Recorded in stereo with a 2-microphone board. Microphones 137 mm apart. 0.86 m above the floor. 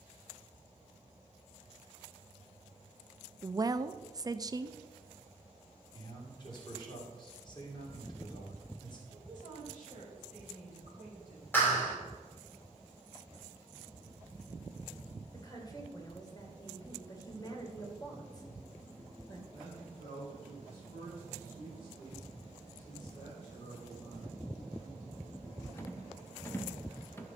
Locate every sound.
3.4 s a woman speaking: 30° right (ahead or behind), 0.5 m
5.9 s a man speaking: 35° left (ahead or behind), 3 m
9.1 s a woman speaking: 65° left (ahead or behind), 5.5 m
11.5 s a clap: 15° left (ahead or behind), 4.5 m
15.3 s a woman speaking: 30° left (ahead or behind), 2.5 m
19.5 s a man speaking: 40° left (ahead or behind), 5 m
25.8 s a rattle: 20° left (ahead or behind), 0.9 m